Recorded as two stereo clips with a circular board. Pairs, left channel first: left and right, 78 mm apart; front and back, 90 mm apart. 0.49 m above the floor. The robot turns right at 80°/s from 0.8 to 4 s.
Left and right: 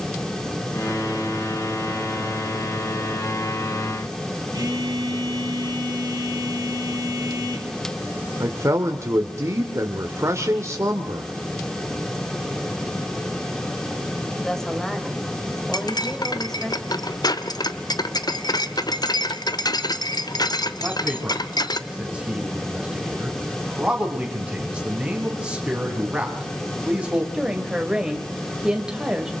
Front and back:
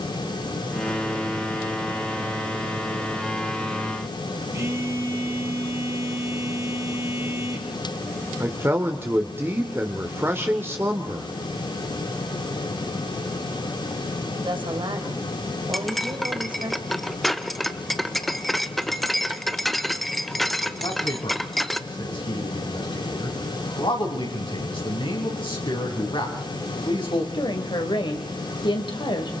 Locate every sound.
4.5 s a phone buzzing: 120° right, 2.5 m
8.4 s a man speaking: 125° right, 1.7 m
14.4 s a woman speaking: 175° left, 2.5 m
15.7 s cutlery clinking: 90° left, 0.9 m
20.8 s a man speaking: 15° right, 4.5 m
27.3 s a woman speaking: 10° right, 2.5 m